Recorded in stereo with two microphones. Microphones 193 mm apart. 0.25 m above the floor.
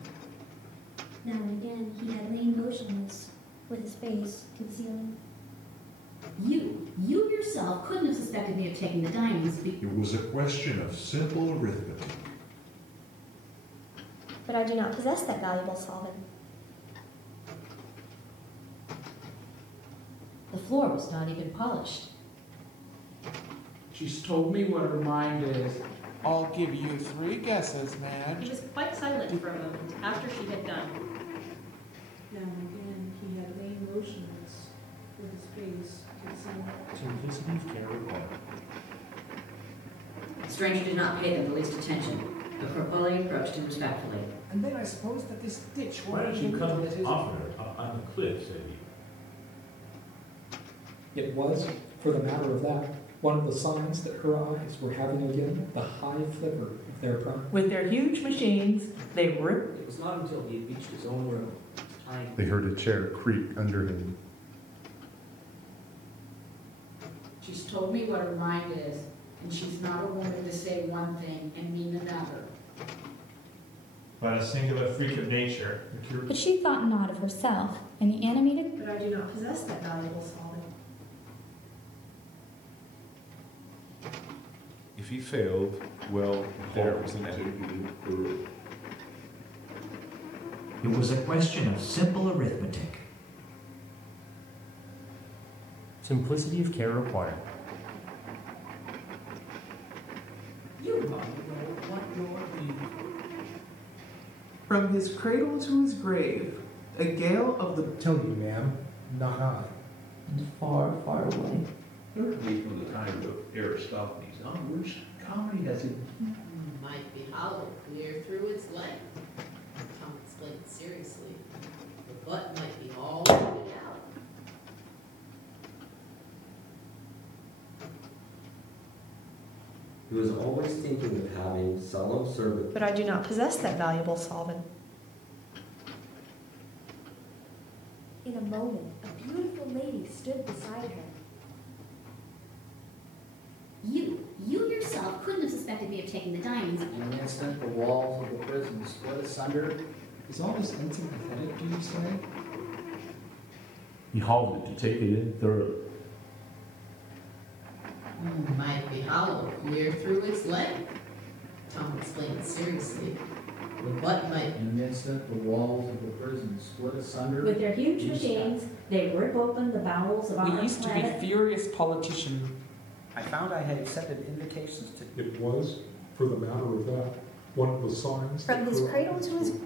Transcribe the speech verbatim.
Now and again he had lain motionless, with his face to the ceiling. You, you yourself couldn't have suspected me of taking the diamonds. Be- it was a question of simple arithmetic. But I do not possess that valuable solvent. The floor was not even polished. She's told me what her mind is. I'll give you three guesses, man. He was quite silent for a moment after she had done. Now and again, he had lain motionless, with his face to the ceiling. Simplicity of care required. The stranger did not pay them the least attention, but Cropoli approached him respectfully. And then I suppose that this ditch... Why don't you come offer on the cliff, said he. It was, for the matter of that, one of the signs that her eyes were having again the high flicker of their prime. With their huge machines, they ripped. It was not until he had reached his own room. Time. They heard a chair creak under him. She's told me what her mind is, and she's not a woman to say one thing and mean another. But a singular freak of nature. But she thought not of herself, and the animated... But I do not possess that valuable solvent. If he failed, well, there was an end. It was a question of simple arithmetic. Simplicity of care required. You want to know what you're doing. From his cradle to his grave, a gale of the... Tell you, ma'am, not I. And far, far away. Certainly from the time of Aristophanes onwards, comedy has it might be hollow clear through its length. Tom explained seriously. The butt might be all the way out. He was always thinking of having solemn service. But I do not possess that valuable solvent. In a moment, a beautiful lady stood beside her. You, you yourself couldn't have suspected me of taking the diamonds. In an instant, the walls of the prison split asunder. Is all this unsympathetic, do you say? He halted to take it in thoroughly. Mm, might be hollow clear through its length. Tom explained seriously. The butt might... In an instant, the walls of the prison split asunder. With their huge machines, they rip open the bowels of our planet. We used to be furious politicians. I found I had accepted invitations to... It was, for the matter of that, one of the signs... From his cradle to his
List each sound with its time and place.
1.2 s a woman speaking: 70° right (ahead or behind), 3.5 m; by 5.2 s 55° left (ahead or behind), 2 m
6.4 s a woman speaking: 75° right (ahead or behind), 3.5 m
9.8 s a man speaking: 60° left (ahead or behind), 2.5 m
14.5 s a woman speaking: 20° left (ahead or behind), 1.2 m
20.5 s a woman speaking: 25° left (ahead or behind), 1.4 m
23.9 s a woman speaking: 5° right (ahead or behind), 3 m
26.2 s a woman speaking: 35° left (ahead or behind), 1.0 m
28.4 s a woman speaking: centre (ahead or behind), 2.5 m
32.3 s a woman speaking: 60° right (ahead or behind), 5 m
37.0 s a man speaking: 40° right (ahead or behind), 1.6 m
40.5 s a woman speaking: 60° right (ahead or behind), 3.5 m
44.5 s a man speaking: 15° right (ahead or behind), 1.5 m
46.1 s a man speaking: 20° left (ahead or behind), 2.5 m
51.1 s a man speaking: 40° right (ahead or behind), 1.9 m
57.5 s a woman speaking: 10° left (ahead or behind), 1.6 m
59.7 s a man speaking: 60° right (ahead or behind), 6.5 m
62.4 s a man speaking: 15° right (ahead or behind), 1.2 m
67.4 s a woman speaking: 65° right (ahead or behind), 3.5 m
74.2 s a man speaking: 30° right (ahead or behind), 5 m
76.3 s a woman speaking: 30° left (ahead or behind), 1.2 m
78.8 s a woman speaking: 65° right (ahead or behind), 4 m
85.0 s a man speaking: centre (ahead or behind), 1.5 m
86.6 s a man speaking: 65° right (ahead or behind), 4.5 m
90.8 s a man speaking: 5° left (ahead or behind), 3 m
96.0 s a man speaking: 10° left (ahead or behind), 1.0 m
100.8 s a man speaking: 15° right (ahead or behind), 3.5 m
104.7 s a woman speaking: 15° left (ahead or behind), 2 m
108.0 s a man speaking: 20° right (ahead or behind), 1.5 m
110.3 s a woman speaking: 30° right (ahead or behind), 1.3 m
112.2 s a man speaking: 55° right (ahead or behind), 4 m
116.4 s a woman speaking: 30° right (ahead or behind), 4.5 m
123.2 s a door slam: 25° left (ahead or behind), 1.1 m
130.1 s a man speaking: 65° left (ahead or behind), 3.5 m
132.8 s a woman speaking: centre (ahead or behind), 1.0 m
138.2 s a woman speaking: centre (ahead or behind), 1.3 m
143.8 s a woman speaking: 50° right (ahead or behind), 3 m
146.9 s a man speaking: 55° right (ahead or behind), 6 m
150.3 s a man speaking: 40° left (ahead or behind), 2.5 m
154.1 s a man speaking: 15° left (ahead or behind), 1.4 m
158.2 s a woman speaking: 20° right (ahead or behind), 4.5 m
164.6 s a man speaking: 55° right (ahead or behind), 2.5 m
167.4 s a woman speaking: 45° right (ahead or behind), 6 m
170.4 s a woman speaking: 30° left (ahead or behind), 1.2 m
173.2 s a man speaking: 10° right (ahead or behind), 1.5 m
175.2 s a man speaking: 20° left (ahead or behind), 2.5 m
178.5 s a woman speaking: 15° left (ahead or behind), 1.3 m